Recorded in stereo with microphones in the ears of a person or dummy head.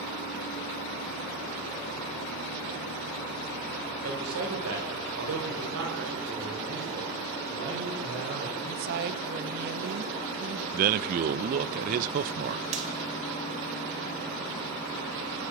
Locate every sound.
4.0 s a man speaking: 80° right, 5 m; by 8.5 s 50° right (ahead or behind), 6 m
8.6 s a woman speaking: 50° right (ahead or behind), 1.0 m
10.7 s a man speaking: 40° right (ahead or behind), 0.5 m
12.7 s frying: 40° right (ahead or behind), 2 m